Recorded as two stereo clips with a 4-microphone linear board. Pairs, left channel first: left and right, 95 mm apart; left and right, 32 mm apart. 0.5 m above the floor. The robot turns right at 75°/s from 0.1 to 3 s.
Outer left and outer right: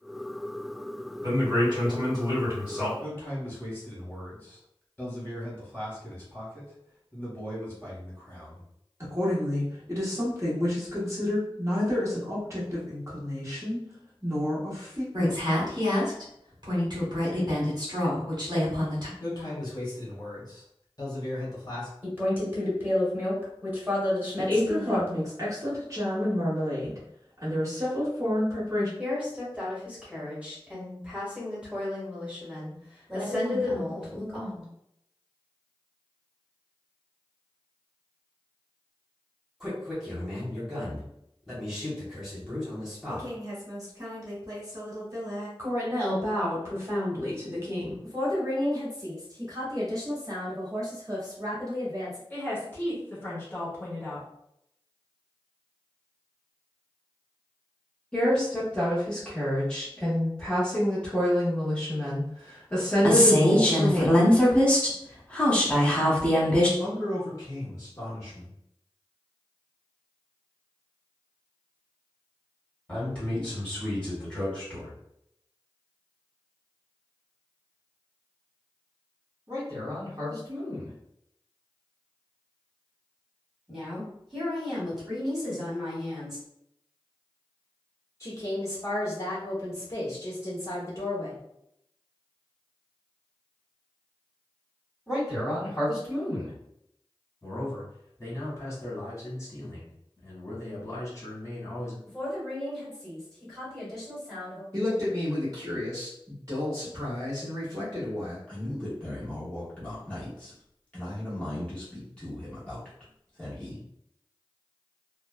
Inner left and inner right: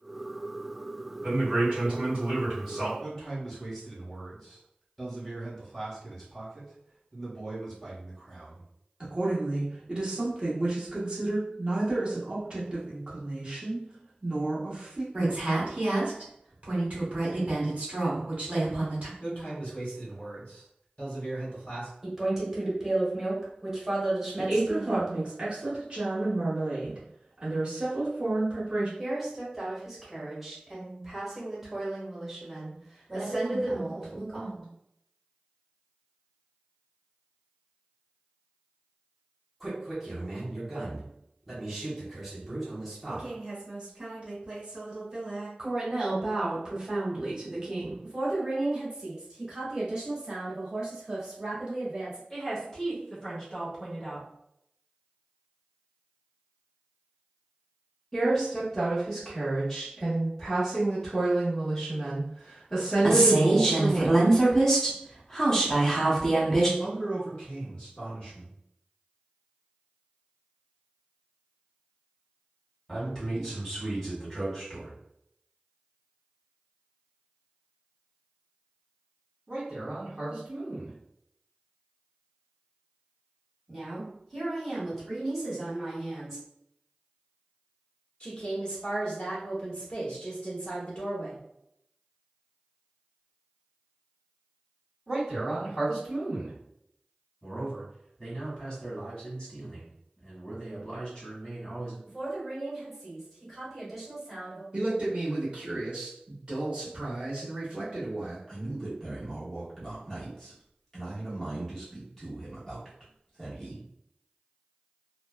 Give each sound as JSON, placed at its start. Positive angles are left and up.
{"t": 1.2, "sound": "a man speaking", "azimuth_deg": -125, "distance_m": 1.7}
{"t": 3.0, "sound": "a man speaking", "side_deg": 10, "distance_m": 0.9}
{"t": 9.0, "sound": "a woman speaking", "side_deg": -30, "distance_m": 0.9}
{"t": 15.1, "sound": "a woman speaking", "side_deg": -50, "distance_m": 1.3}
{"t": 19.2, "sound": "a man speaking", "side_deg": 45, "distance_m": 1.4}
{"t": 22.0, "sound": "a woman speaking", "side_deg": -20, "distance_m": 1.0}
{"t": 24.4, "sound": "a woman speaking", "side_deg": -35, "distance_m": 1.0}
{"t": 29.0, "sound": "a woman speaking", "side_deg": -10, "distance_m": 1.2}
{"t": 33.1, "sound": "a woman speaking", "side_deg": 0, "distance_m": 1.6}
{"t": 39.6, "sound": "a man speaking", "side_deg": -5, "distance_m": 1.3}
{"t": 43.1, "sound": "a woman speaking", "side_deg": -35, "distance_m": 1.0}
{"t": 45.6, "sound": "a woman speaking", "side_deg": -25, "distance_m": 0.9}
{"t": 48.0, "sound": "a woman speaking", "side_deg": -35, "distance_m": 1.1}
{"t": 52.3, "sound": "a woman speaking", "side_deg": 20, "distance_m": 1.0}
{"t": 58.1, "sound": "a woman speaking", "side_deg": 10, "distance_m": 0.9}
{"t": 63.0, "sound": "a woman speaking", "side_deg": 15, "distance_m": 0.8}
{"t": 66.8, "sound": "a man speaking", "side_deg": 30, "distance_m": 0.9}
{"t": 72.9, "sound": "a man speaking", "side_deg": 10, "distance_m": 1.7}
{"t": 79.5, "sound": "a man speaking", "side_deg": -40, "distance_m": 1.7}
{"t": 83.7, "sound": "a woman speaking", "side_deg": -5, "distance_m": 1.5}
{"t": 88.2, "sound": "a woman speaking", "side_deg": 30, "distance_m": 1.1}
{"t": 95.1, "sound": "a man speaking", "side_deg": 0, "distance_m": 1.7}
{"t": 97.4, "sound": "a man speaking", "side_deg": 30, "distance_m": 1.2}
{"t": 102.0, "sound": "a woman speaking", "side_deg": 5, "distance_m": 1.5}
{"t": 104.7, "sound": "a man speaking", "side_deg": -30, "distance_m": 1.0}
{"t": 108.5, "sound": "a man speaking", "side_deg": 15, "distance_m": 1.0}